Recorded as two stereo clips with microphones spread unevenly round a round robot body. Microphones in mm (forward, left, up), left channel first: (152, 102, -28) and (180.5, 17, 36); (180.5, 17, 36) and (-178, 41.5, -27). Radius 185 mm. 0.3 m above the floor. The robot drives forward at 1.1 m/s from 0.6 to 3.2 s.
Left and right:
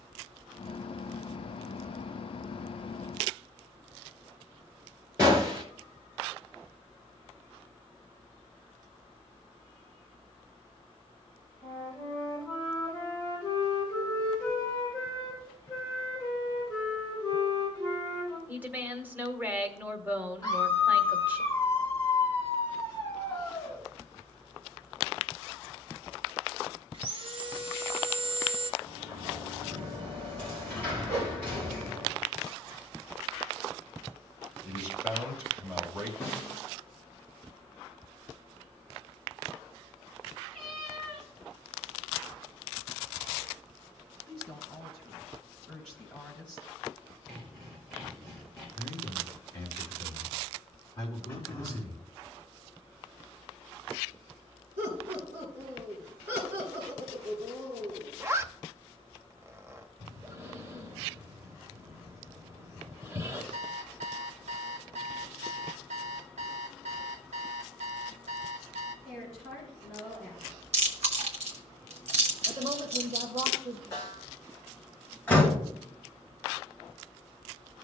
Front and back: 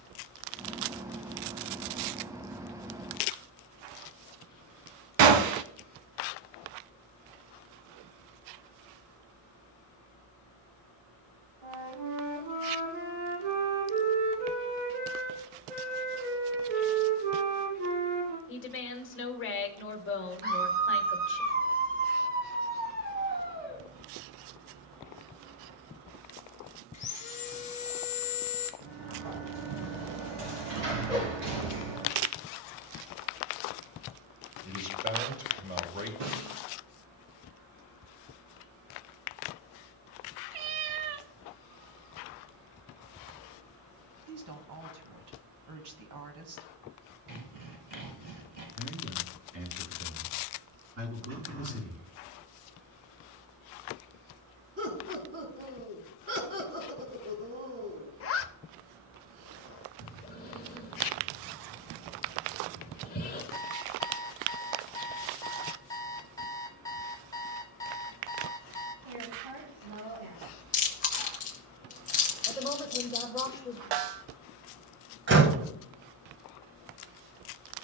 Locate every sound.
5.2 s a gunshot: 150° right, 0.6 m
11.6 s a flute: 175° left, 5 m
18.5 s a woman speaking: 45° left, 1.1 m
20.4 s a scream: 120° left, 2 m
26.9 s sawing: 75° right, 1.1 m
28.8 s a sliding door: 175° left, 4 m
31.1 s a whoosh: 90° right, 1.5 m
34.6 s a man speaking: 170° left, 1.5 m
36.2 s a snare drum: 175° left, 4 m
40.5 s a cat meowing: 165° right, 0.7 m
44.2 s a woman speaking: 175° left, 1.7 m
47.3 s sawing: 175° right, 3.5 m
48.8 s a man speaking: 130° left, 3 m
51.3 s throat clearing: 135° left, 3.5 m
54.8 s laughter: 125° right, 3.5 m
58.2 s a zipper: 35° left, 0.7 m
60.0 s breathing: 45° left, 1.1 m
63.5 s an alarm clock: 90° right, 0.5 m
69.0 s a woman speaking: 170° right, 3 m
70.7 s chewing: 75° right, 1.2 m
72.5 s a woman speaking: 90° right, 1.0 m
73.9 s a snare drum: 165° left, 0.5 m
75.3 s a door slam: 135° left, 1.2 m